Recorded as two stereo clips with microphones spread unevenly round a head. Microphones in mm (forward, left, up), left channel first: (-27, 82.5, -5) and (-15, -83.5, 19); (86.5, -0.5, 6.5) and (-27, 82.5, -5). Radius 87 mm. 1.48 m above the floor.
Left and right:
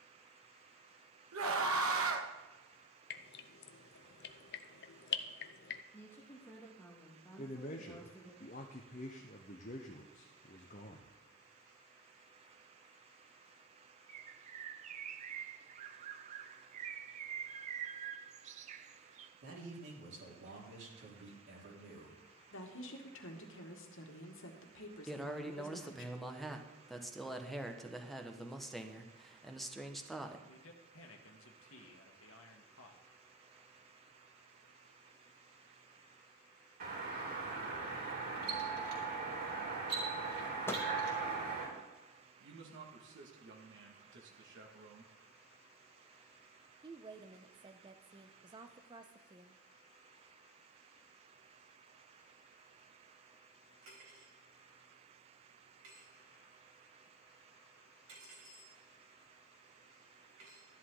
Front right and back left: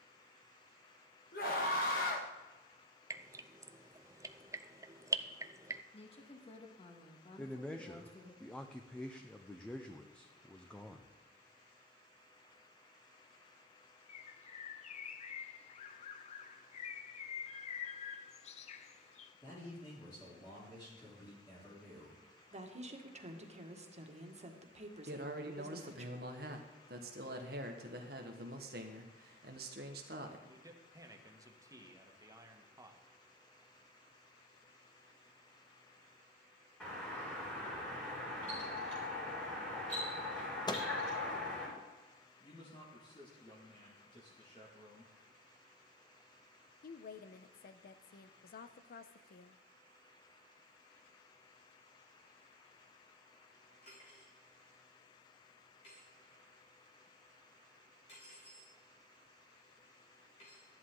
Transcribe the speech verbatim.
In a measure, the occupation of the Jesuits was gone. That evening was the longest Toby ever knew. That he should return to Kara's study and set the papers. He had already noticed the Panama hat that still had hair to the head of the Mustanger, and a strange thought. We dipped pannikins of tea out of the iron pot. You must not persist, young man, hissed the chaperone. You wait a minute, said Betsy. It was off across the field.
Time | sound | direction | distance
1.3 | a scream | 80° right | 1.5 m
3.1 | dripping | 75° left | 0.6 m
5.9 | a woman speaking | 15° left | 1.7 m
7.4 | a man speaking | 50° left | 0.8 m
14.1 | a bird | 60° right | 0.5 m
19.4 | a man speaking | 105° right | 3.5 m
22.5 | a woman speaking | 100° left | 1.7 m
25.1 | a man speaking | straight behind | 1.3 m
30.5 | a man speaking | 75° left | 1.5 m
36.8 | a doorbell | 120° right | 4 m
40.7 | a microwave | 15° left | 0.9 m
42.4 | a man speaking | 105° right | 2.0 m
46.8 | a woman speaking | 20° right | 0.8 m
53.8 | cutlery clinking | 95° right | 4.5 m